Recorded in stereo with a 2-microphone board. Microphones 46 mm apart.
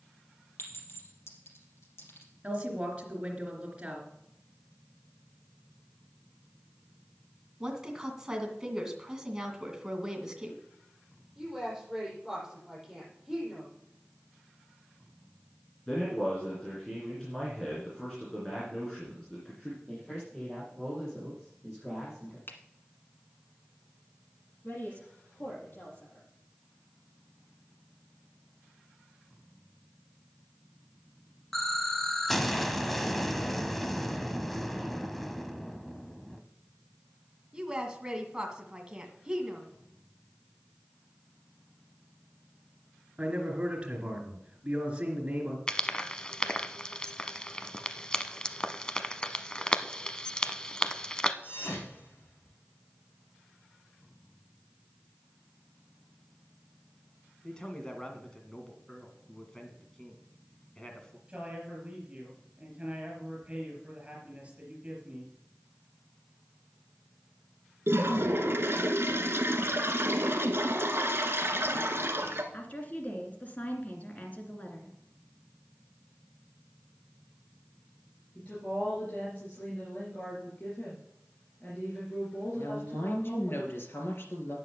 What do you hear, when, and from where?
0.6 s a clink: 75° left (ahead or behind), 3.5 m
2.4 s a woman speaking: 25° right (ahead or behind), 2.5 m
7.6 s a woman speaking: 15° right (ahead or behind), 2 m
11.4 s a woman speaking: 5° right (ahead or behind), 6.5 m
15.9 s a man speaking: 15° left (ahead or behind), 3 m
19.9 s a man speaking: 15° left (ahead or behind), 5.5 m
22.5 s a finger snap: 55° left (ahead or behind), 1.4 m
24.6 s a woman speaking: 45° left (ahead or behind), 5.5 m
31.5 s an explosion: centre (ahead or behind), 0.8 m
37.5 s a woman speaking: 20° right (ahead or behind), 2 m
43.2 s a man speaking: 25° right (ahead or behind), 2.5 m
45.7 s frying: 20° left (ahead or behind), 0.6 m
51.4 s a thud: 55° left (ahead or behind), 2.5 m
57.4 s a man speaking: 20° left (ahead or behind), 1.9 m
61.3 s a man speaking: 20° right (ahead or behind), 3.5 m
67.9 s a toilet flushing: 65° right (ahead or behind), 1.1 m
72.5 s a woman speaking: 40° left (ahead or behind), 2.5 m
78.3 s a woman speaking: 35° left (ahead or behind), 3.5 m
82.5 s a woman speaking: 65° left (ahead or behind), 3 m